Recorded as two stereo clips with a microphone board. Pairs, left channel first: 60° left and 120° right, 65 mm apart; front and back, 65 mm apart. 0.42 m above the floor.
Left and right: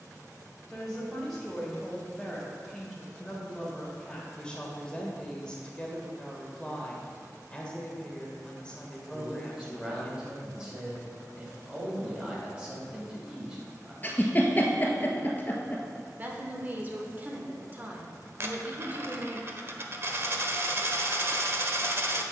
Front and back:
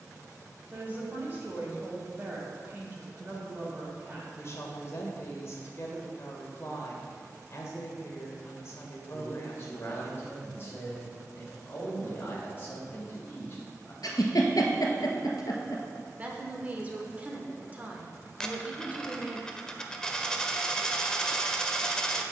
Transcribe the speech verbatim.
There's a funny story told of Ferret, a painter, another lover of cats. We shall present these together with our reply as they appeared on the Sunday program. He looked around and said, if only I had something to eat. Beth and Louise were lieutenants at the time, and were eager to remain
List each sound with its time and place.
0.7 s a woman speaking: 145° left, 1.7 m
4.4 s a woman speaking: 10° right, 1.3 m
9.1 s a man speaking: 45° right, 2.5 m
14.0 s a giggle: straight ahead, 1.1 m
16.2 s a woman speaking: 145° right, 1.0 m
18.4 s a dropped coin: 75° right, 0.6 m